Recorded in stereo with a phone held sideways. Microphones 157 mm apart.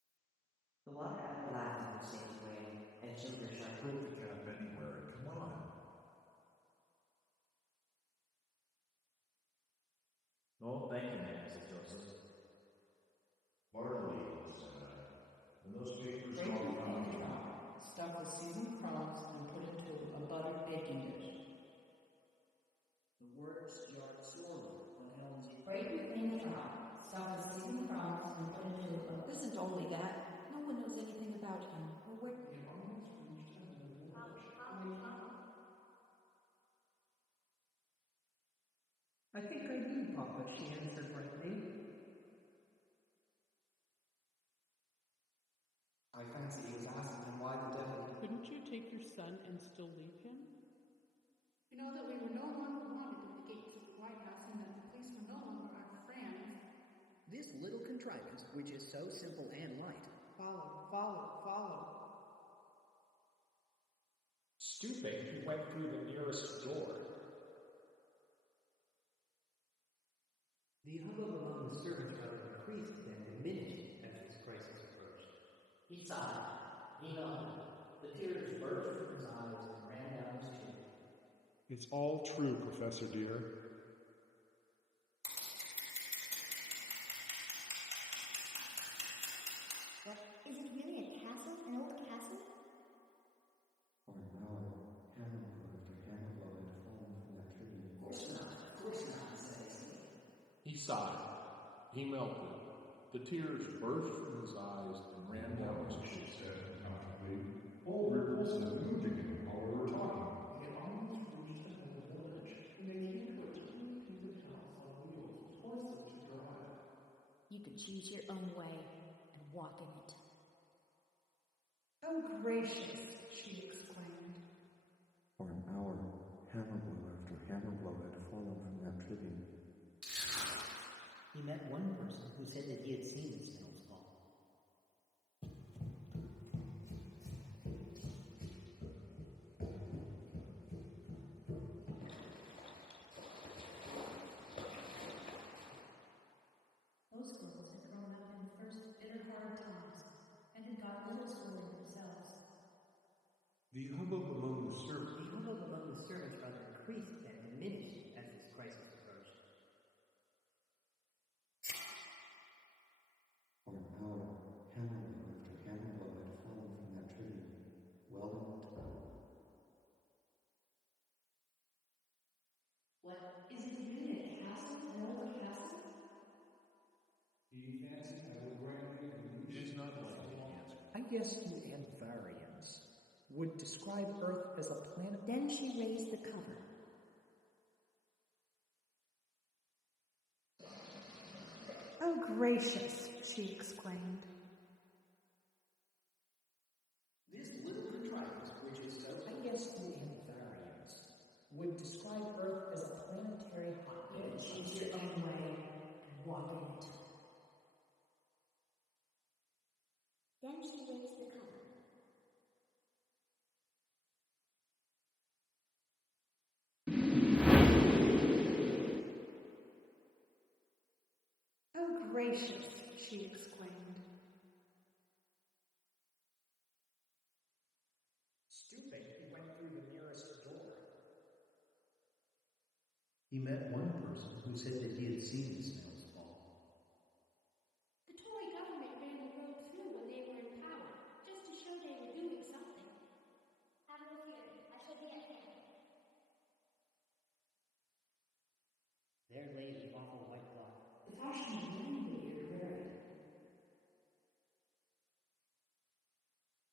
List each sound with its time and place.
0.9 s a man speaking: 15° right (ahead or behind), 1.8 m
3.8 s a man speaking: 20° left (ahead or behind), 1.4 m
10.6 s a man speaking: 5° left (ahead or behind), 1.1 m
13.7 s a man speaking: 55° left (ahead or behind), 3.5 m
16.4 s a woman speaking: 50° left (ahead or behind), 1.9 m
23.2 s a man speaking: 70° left (ahead or behind), 1.9 m
25.6 s a woman speaking: 40° right (ahead or behind), 3.5 m
29.3 s a woman speaking: 35° right (ahead or behind), 1.1 m
32.4 s a woman speaking: 65° left (ahead or behind), 3 m
34.1 s a woman speaking: 10° left (ahead or behind), 2.5 m
39.3 s a woman speaking: 15° left (ahead or behind), 1.2 m
46.1 s a man speaking: 40° left (ahead or behind), 2.5 m
48.2 s a woman speaking: 45° left (ahead or behind), 0.5 m
51.7 s a woman speaking: 70° right (ahead or behind), 1.5 m
57.3 s a man speaking: 70° right (ahead or behind), 0.6 m
60.4 s a woman speaking: 60° left (ahead or behind), 0.8 m
64.6 s a man speaking: 35° right (ahead or behind), 1.1 m
70.8 s a man speaking: 55° right (ahead or behind), 1.1 m
75.9 s a man speaking: 10° left (ahead or behind), 3 m
81.7 s a man speaking: 45° left (ahead or behind), 0.5 m
85.2 s scissors: 45° right (ahead or behind), 2.5 m
90.0 s a woman speaking: 50° right (ahead or behind), 1.0 m
94.1 s a man speaking: 35° right (ahead or behind), 2.5 m
98.0 s a man speaking: 75° left (ahead or behind), 2.5 m
100.7 s a man speaking: 35° right (ahead or behind), 1.0 m
105.3 s a man speaking: 85° left, 2.5 m
110.5 s a woman speaking: 60° left (ahead or behind), 3.5 m
117.5 s a woman speaking: 25° left (ahead or behind), 0.6 m
122.0 s a woman speaking: 65° right (ahead or behind), 1.5 m
125.4 s a man speaking: 15° left (ahead or behind), 0.9 m
130.0 s crushing: 10° right (ahead or behind), 3 m
131.3 s a man speaking: 45° right (ahead or behind), 1.0 m
135.4 s running footsteps: 40° left (ahead or behind), 1.5 m; by 141.9 s 75° left (ahead or behind), 5.5 m
142.0 s a zipper: 55° left (ahead or behind), 1.3 m
147.1 s a woman speaking: 85° left, 3 m
153.7 s a man speaking: 50° right (ahead or behind), 1.2 m
155.1 s a man speaking: 55° right (ahead or behind), 1.3 m
161.6 s a thud: 65° right (ahead or behind), 2 m
163.7 s a man speaking: 60° right (ahead or behind), 2 m
168.8 s a thud: 30° left (ahead or behind), 3.5 m
173.0 s a woman speaking: 65° left (ahead or behind), 3 m
177.5 s a man speaking: 65° left (ahead or behind), 3.5 m
179.5 s a man speaking: centre (ahead or behind), 1.9 m
180.9 s a man speaking: 75° right (ahead or behind), 0.6 m
185.3 s a woman speaking: 60° left (ahead or behind), 0.6 m
190.6 s boiling: 25° right (ahead or behind), 3 m
192.0 s a woman speaking: 20° right (ahead or behind), 0.6 m
197.3 s a man speaking: 65° left (ahead or behind), 3 m
199.3 s a man speaking: 80° left, 1.8 m
204.1 s a woman speaking: 25° left (ahead or behind), 3.5 m
210.4 s a woman speaking: 40° right (ahead or behind), 1.5 m
216.9 s a whoosh: 5° right (ahead or behind), 0.5 m
221.7 s a woman speaking: 65° right (ahead or behind), 1.0 m
228.5 s a man speaking: 80° right, 1.4 m
233.3 s a man speaking: 70° left (ahead or behind), 1.1 m
238.1 s a woman speaking: 65° left (ahead or behind), 1.7 m
243.9 s a woman speaking: 50° right (ahead or behind), 3 m
249.3 s a man speaking: 50° right (ahead or behind), 1.0 m
251.1 s a woman speaking: 75° left (ahead or behind), 3.5 m